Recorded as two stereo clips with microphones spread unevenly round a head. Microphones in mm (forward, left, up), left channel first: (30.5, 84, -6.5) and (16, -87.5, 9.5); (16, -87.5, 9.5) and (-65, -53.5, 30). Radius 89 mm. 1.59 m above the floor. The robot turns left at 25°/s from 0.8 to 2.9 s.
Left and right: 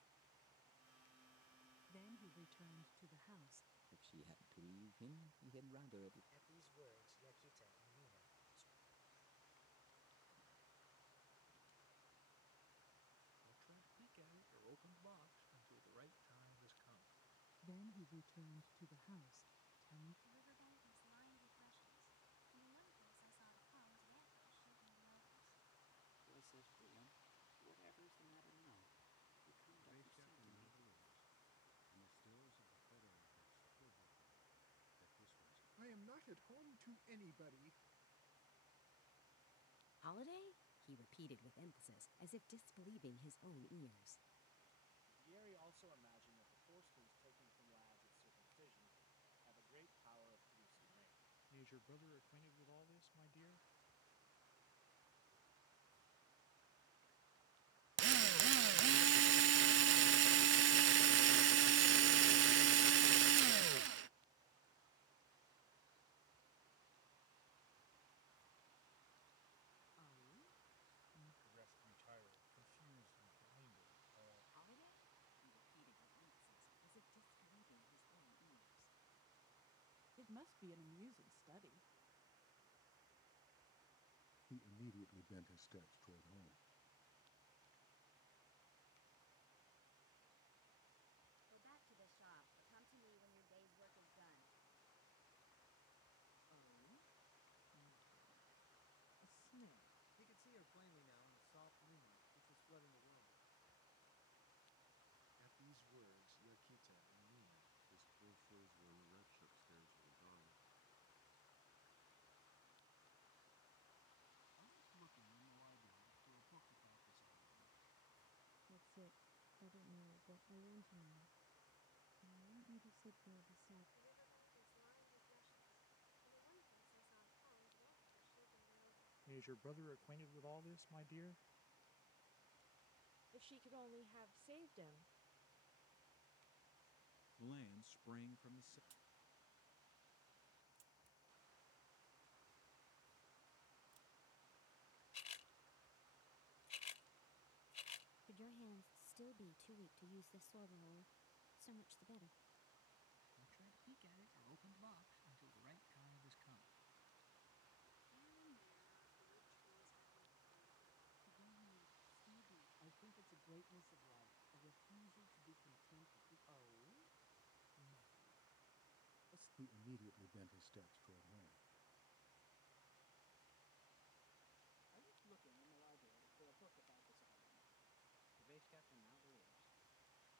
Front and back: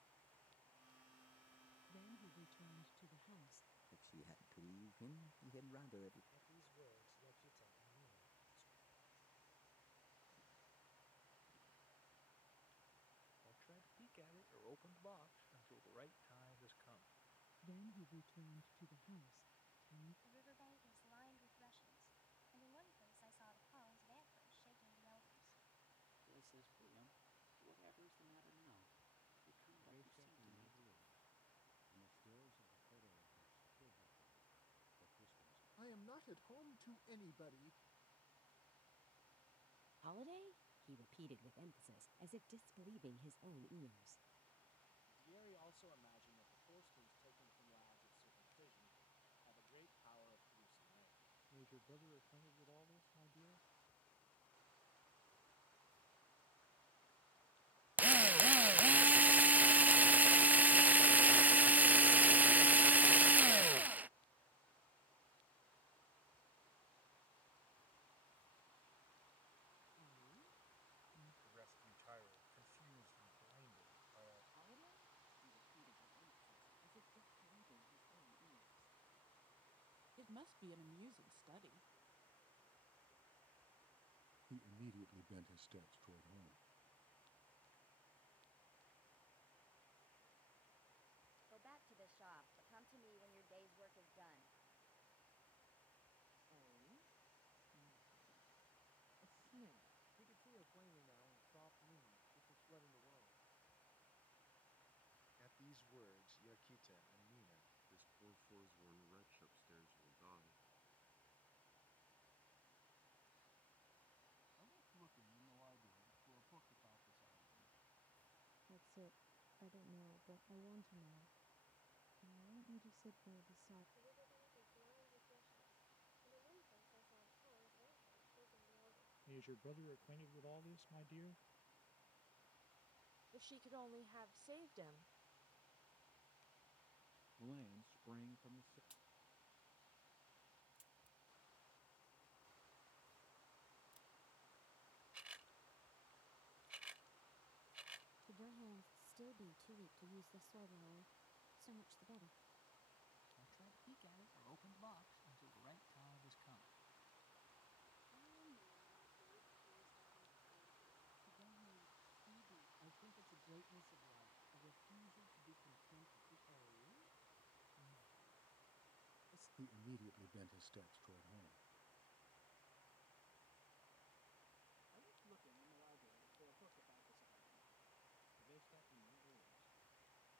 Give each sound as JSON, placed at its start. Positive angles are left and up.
{"t": 1.9, "sound": "a woman speaking", "azimuth_deg": 10}
{"t": 3.9, "sound": "a man speaking", "azimuth_deg": -80}
{"t": 6.3, "sound": "a man speaking", "azimuth_deg": -5}
{"t": 13.4, "sound": "a man speaking", "azimuth_deg": -95}
{"t": 17.6, "sound": "a woman speaking", "azimuth_deg": 15}
{"t": 20.2, "sound": "a woman speaking", "azimuth_deg": -105}
{"t": 26.3, "sound": "a man speaking", "azimuth_deg": 140}
{"t": 29.8, "sound": "a man speaking", "azimuth_deg": 115}
{"t": 35.8, "sound": "a man speaking", "azimuth_deg": -65}
{"t": 40.0, "sound": "a woman speaking", "azimuth_deg": 125}
{"t": 45.1, "sound": "a man speaking", "azimuth_deg": -40}
{"t": 51.5, "sound": "a man speaking", "azimuth_deg": 55}
{"t": 58.0, "sound": "a drill", "azimuth_deg": -125}
{"t": 70.0, "sound": "a woman speaking", "azimuth_deg": 15}
{"t": 71.4, "sound": "a man speaking", "azimuth_deg": -145}
{"t": 74.5, "sound": "a woman speaking", "azimuth_deg": 95}
{"t": 80.2, "sound": "a woman speaking", "azimuth_deg": -170}
{"t": 84.5, "sound": "a man speaking", "azimuth_deg": 160}
{"t": 91.5, "sound": "a woman speaking", "azimuth_deg": -125}
{"t": 96.5, "sound": "a woman speaking", "azimuth_deg": 100}
{"t": 100.2, "sound": "a man speaking", "azimuth_deg": 55}
{"t": 105.4, "sound": "a man speaking", "azimuth_deg": -100}
{"t": 107.9, "sound": "a man speaking", "azimuth_deg": -135}
{"t": 114.6, "sound": "a man speaking", "azimuth_deg": 75}
{"t": 118.7, "sound": "a woman speaking", "azimuth_deg": -150}
{"t": 124.0, "sound": "a woman speaking", "azimuth_deg": 100}
{"t": 129.3, "sound": "a man speaking", "azimuth_deg": 10}
{"t": 133.3, "sound": "a woman speaking", "azimuth_deg": -160}
{"t": 137.4, "sound": "a man speaking", "azimuth_deg": 75}
{"t": 138.9, "sound": "a crack", "azimuth_deg": -125}
{"t": 145.1, "sound": "a camera shutter", "azimuth_deg": 115}
{"t": 148.3, "sound": "a woman speaking", "azimuth_deg": 135}
{"t": 153.4, "sound": "a man speaking", "azimuth_deg": -65}
{"t": 158.1, "sound": "a woman speaking", "azimuth_deg": 80}
{"t": 161.3, "sound": "a woman speaking", "azimuth_deg": 80}
{"t": 162.8, "sound": "a man speaking", "azimuth_deg": 150}
{"t": 166.5, "sound": "a woman speaking", "azimuth_deg": -15}
{"t": 169.6, "sound": "a man speaking", "azimuth_deg": -165}
{"t": 174.9, "sound": "a man speaking", "azimuth_deg": 140}
{"t": 178.4, "sound": "a man speaking", "azimuth_deg": 0}